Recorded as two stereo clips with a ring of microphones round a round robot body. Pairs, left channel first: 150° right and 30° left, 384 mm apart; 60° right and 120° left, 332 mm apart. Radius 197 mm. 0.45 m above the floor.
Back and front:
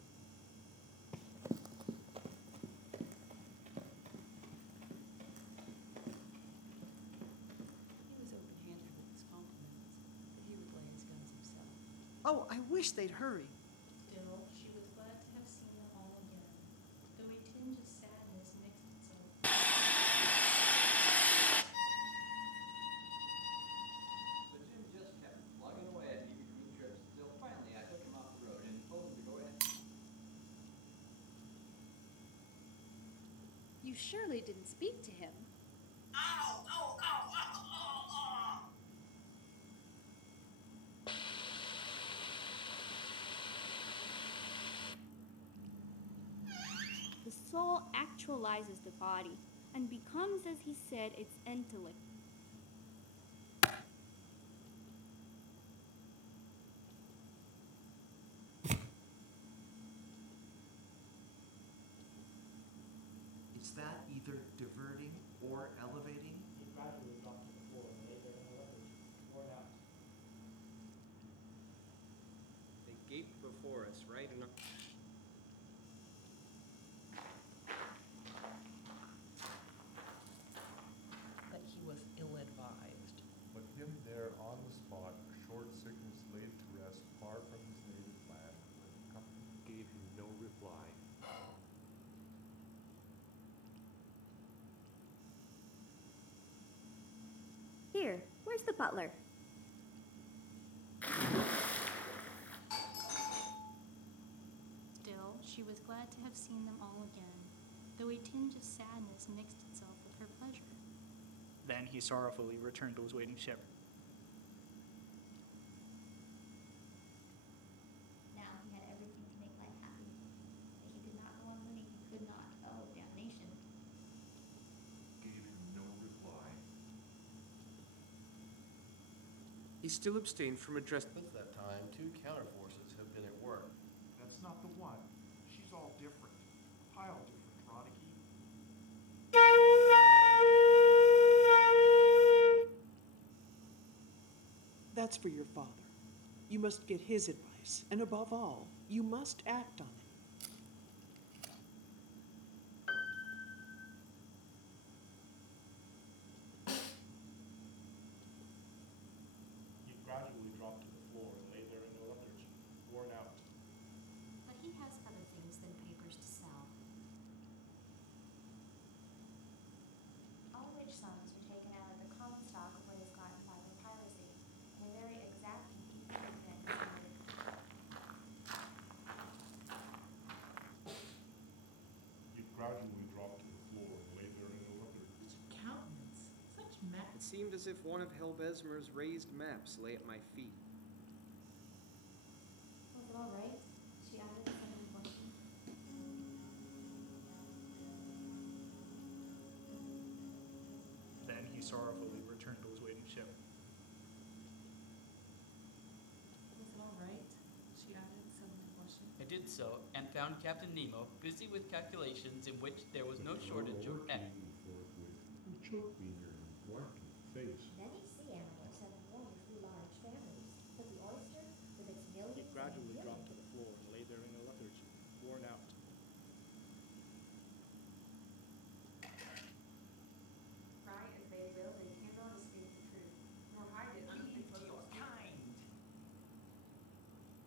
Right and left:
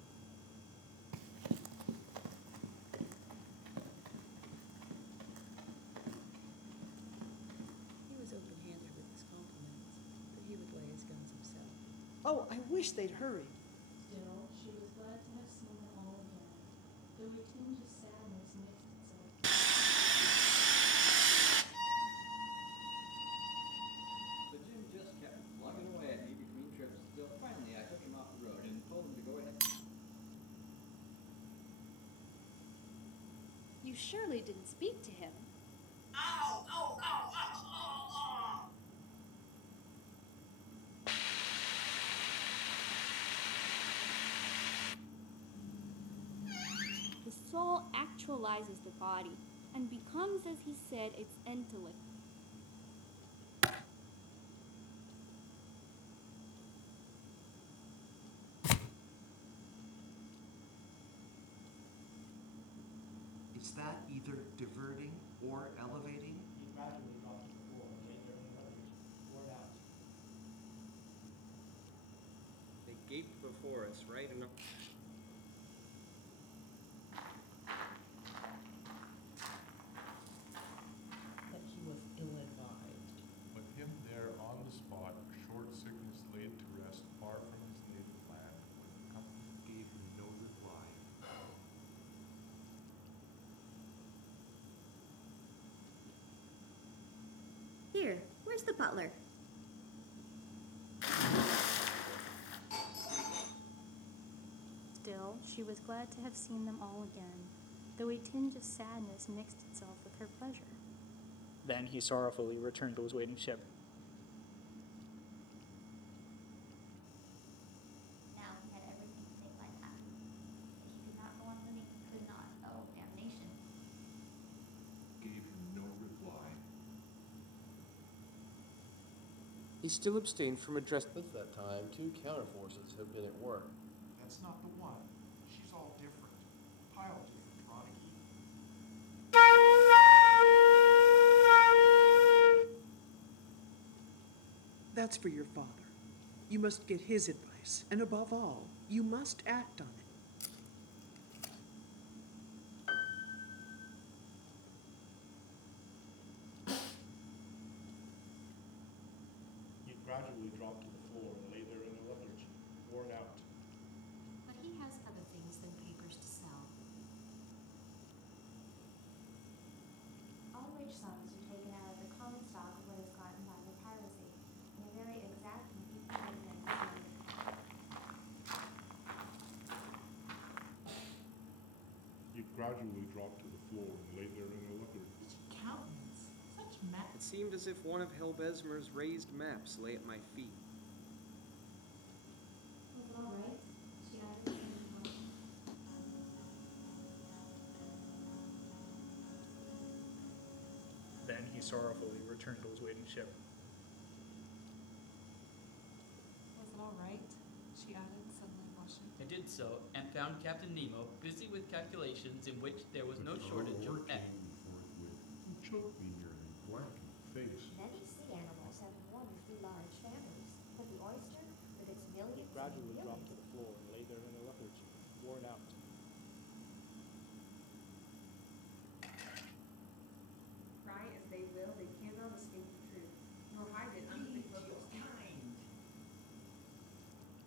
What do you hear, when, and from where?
1.1 s running footsteps: 125° left, 0.5 m; by 8.0 s 100° left, 8 m
8.1 s a woman speaking: 65° left, 2.5 m
12.2 s a man speaking: 125° right, 0.9 m
14.0 s a woman speaking: 160° right, 8.5 m
19.4 s sawing: 125° left, 1.3 m
21.7 s a violin: 150° right, 6.5 m
24.5 s a man speaking: 5° right, 5 m
29.6 s breaking glass: 70° left, 2.5 m
33.8 s a woman speaking: 105° right, 1.1 m
36.1 s a shout: 150° right, 7.5 m
41.1 s a hiss: 70° right, 0.7 m
45.5 s a squeak: 5° left, 2.5 m
47.2 s a woman speaking: 165° left, 0.8 m
53.6 s a clap: 165° left, 1.2 m
58.6 s tearing paper: 45° right, 0.8 m
63.5 s a woman speaking: 85° left, 4.5 m
66.6 s a man speaking: 105° right, 4.5 m
72.9 s a man speaking: 80° left, 1.9 m
74.6 s a camera shutter: straight behind, 9.5 m
77.1 s footsteps: 100° left, 5 m; by 81.4 s 110° left, 9 m
81.5 s a woman speaking: 130° right, 2.5 m
83.5 s a man speaking: 50° right, 4 m
89.5 s a man speaking: 120° left, 2 m
91.2 s whispering: 115° right, 3 m
97.9 s a woman speaking: 130° left, 0.9 m
101.0 s a splash: 65° right, 2.5 m
102.7 s a doorbell: 130° right, 8.5 m
105.0 s a woman speaking: 40° left, 1.1 m
111.6 s a man speaking: 10° left, 0.9 m
118.3 s a woman speaking: 140° left, 5 m
125.1 s a man speaking: straight ahead, 4.5 m
129.8 s a man speaking: 50° left, 0.9 m
131.2 s a man speaking: 45° left, 3 m
134.2 s a man speaking: 125° left, 4.5 m
139.3 s a flute: 80° right, 0.7 m
144.9 s a woman speaking: 90° left, 1.0 m
150.4 s tape being pulled: 20° left, 4.5 m
152.9 s a piano: 100° right, 3 m
156.7 s a snare drum: 120° right, 4 m
159.9 s a man speaking: 5° left, 4.5 m
164.5 s a woman speaking: 80° left, 4.5 m
170.5 s a woman speaking: 150° right, 5.5 m
176.1 s footsteps: 100° left, 1.9 m; by 180.7 s 80° left, 5 m
180.9 s a snare drum: 120° left, 7 m
182.3 s a man speaking: 5° left, 3.5 m
185.2 s a woman speaking: 95° left, 5.5 m
187.1 s a man speaking: 80° left, 1.2 m
192.9 s a woman speaking: 170° left, 3 m
194.5 s footsteps: 20° left, 0.7 m; by 195.8 s 40° right, 1.5 m
195.9 s a piano: 80° right, 3 m
201.2 s a man speaking: 10° right, 2.5 m
206.6 s a woman speaking: 30° right, 3 m
209.2 s a man speaking: 110° right, 2 m
213.2 s a man speaking: 40° right, 5.5 m
217.7 s a woman speaking: 40° right, 3 m
222.3 s a man speaking: 125° right, 1.1 m
229.0 s a camera shutter: 80° right, 8.5 m
230.8 s a woman speaking: 5° left, 3.5 m
234.1 s a man speaking: 170° right, 6 m